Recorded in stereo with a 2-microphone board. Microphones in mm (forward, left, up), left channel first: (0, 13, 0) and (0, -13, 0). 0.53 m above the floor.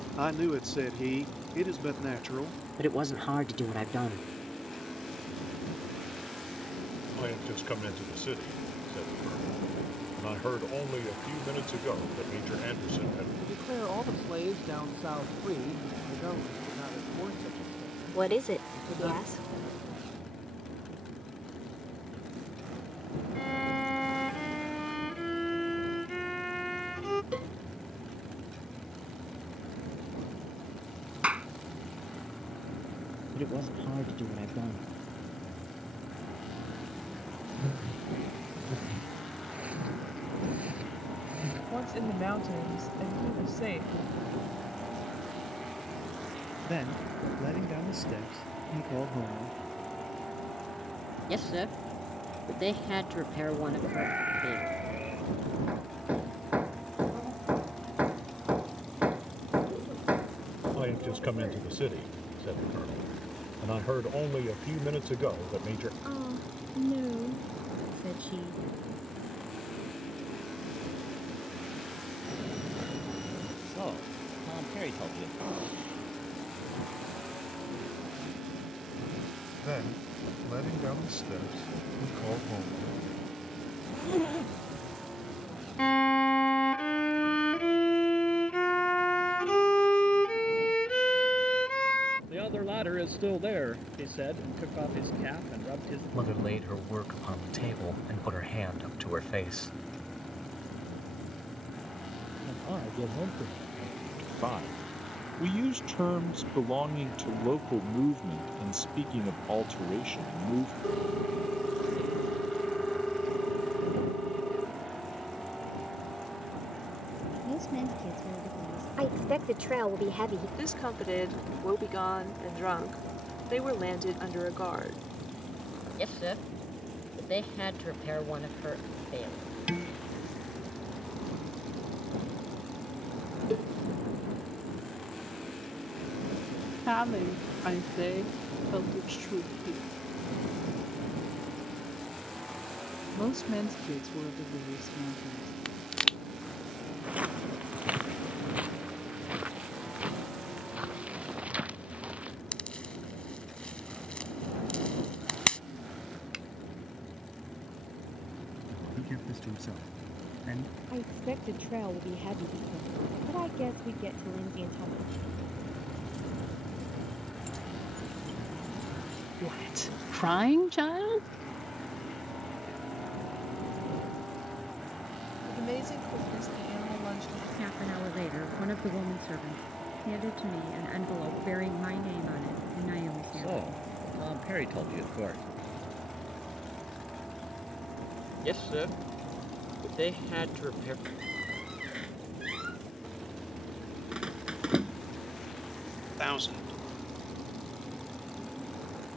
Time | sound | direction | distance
0.2 | a man speaking | 25° right (ahead or behind) | ?
2.8 | a man speaking | 25° right (ahead or behind) | ?
7.2 | a man speaking | 60° left (ahead or behind) | ?
13.4 | a man speaking | 75° right (ahead or behind) | ?
18.1 | a woman speaking | 40° left (ahead or behind) | ?
23.4 | a violin | 5° left (ahead or behind) | ?
27.3 | a cowbell | 60° right (ahead or behind) | ?
31.2 | a clap | 55° right (ahead or behind) | ?
33.3 | a man speaking | 40° right (ahead or behind) | ?
37.5 | a whoosh | 70° right (ahead or behind) | ?
41.7 | a woman speaking | 10° left (ahead or behind) | ?
46.6 | a man speaking | 15° right (ahead or behind) | ?
51.3 | a man speaking | 10° right (ahead or behind) | ?
53.8 | a scream | 65° right (ahead or behind) | ?
55.7 | hammering | 75° right (ahead or behind) | ?
60.8 | a man speaking | 65° right (ahead or behind) | ?
66.0 | a woman speaking | 60° right (ahead or behind) | ?
72.2 | a fire alarm | 20° right (ahead or behind) | ?
73.7 | a man speaking | 5° left (ahead or behind) | ?
75.4 | a gunshot | 75° right (ahead or behind) | ?
79.6 | a man speaking | 45° right (ahead or behind) | ?
83.8 | a zipper | 45° left (ahead or behind) | ?
85.8 | a violin | 45° left (ahead or behind) | ?
92.3 | a man speaking | 75° right (ahead or behind) | ?
96.1 | a man speaking | 30° left (ahead or behind) | ?
102.5 | a man speaking | 60° right (ahead or behind) | ?
104.1 | a man speaking | 25° right (ahead or behind) | ?
110.8 | a ringtone | 20° left (ahead or behind) | ?
117.4 | a woman speaking | 10° left (ahead or behind) | ?
119.0 | a woman speaking | 60° right (ahead or behind) | ?
120.6 | a woman speaking | 40° left (ahead or behind) | ?
126.0 | a man speaking | 65° left (ahead or behind) | ?
129.7 | dishes clattering | 65° right (ahead or behind) | ?
133.5 | a cowbell | 10° right (ahead or behind) | ?
136.9 | a woman speaking | 5° left (ahead or behind) | ?
143.2 | a woman speaking | 25° left (ahead or behind) | ?
145.7 | a pop | 30° left (ahead or behind) | ?
147.0 | footsteps | 75° right (ahead or behind) | ?
152.5 | a pop | 50° left (ahead or behind) | ?
156.3 | a finger snap | 30° right (ahead or behind) | ?
158.7 | a man speaking | 10° left (ahead or behind) | ?
160.9 | a woman speaking | 70° right (ahead or behind) | ?
165.0 | keys jangling | 25° left (ahead or behind) | ?
169.4 | a woman speaking | 15° right (ahead or behind) | ?
175.5 | a woman speaking | centre (ahead or behind) | ?
177.6 | a woman speaking | 85° right | ?
183.3 | a man speaking | 60° right (ahead or behind) | ?
188.4 | a man speaking | 45° left (ahead or behind) | ?
191.1 | a squeak | 35° right (ahead or behind) | ?
196.2 | a man speaking | 10° right (ahead or behind) | ?